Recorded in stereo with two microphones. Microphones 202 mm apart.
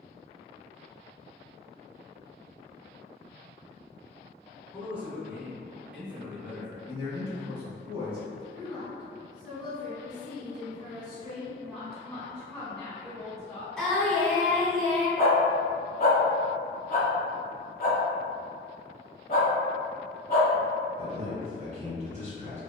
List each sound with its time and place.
4.7 s a man speaking: 5° right (ahead or behind), 1.2 m
6.9 s a man speaking: 25° right (ahead or behind), 1.1 m
8.5 s a woman speaking: 25° left (ahead or behind), 1.4 m
11.6 s a woman speaking: centre (ahead or behind), 1.7 m
13.8 s singing: 5° left (ahead or behind), 1.1 m
15.2 s a dog barking: 50° left (ahead or behind), 0.7 m
21.0 s a man speaking: 40° right (ahead or behind), 1.9 m